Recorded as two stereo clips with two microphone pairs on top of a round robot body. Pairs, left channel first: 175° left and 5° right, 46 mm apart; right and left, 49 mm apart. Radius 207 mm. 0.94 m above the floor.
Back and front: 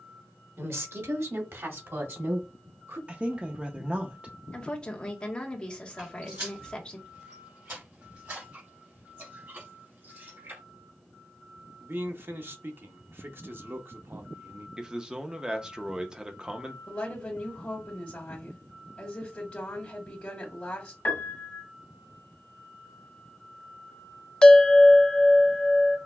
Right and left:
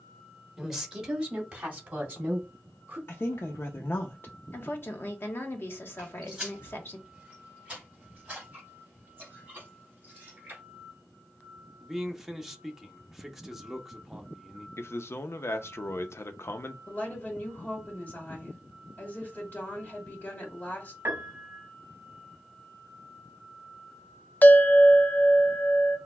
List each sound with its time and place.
0.6 s a woman speaking: straight ahead, 1.4 m; by 3.0 s 30° left, 3.5 m
3.1 s a woman speaking: 70° right, 0.7 m
4.5 s a woman speaking: 120° right, 1.3 m
6.0 s footsteps: 5° left, 1.1 m; by 10.6 s 30° left, 3.5 m
11.8 s a man speaking: 5° right, 1.0 m
14.8 s a man speaking: 80° right, 0.7 m
16.9 s a woman speaking: 125° right, 1.7 m
21.1 s a piano: 115° left, 0.8 m
24.4 s a bell: 120° right, 0.6 m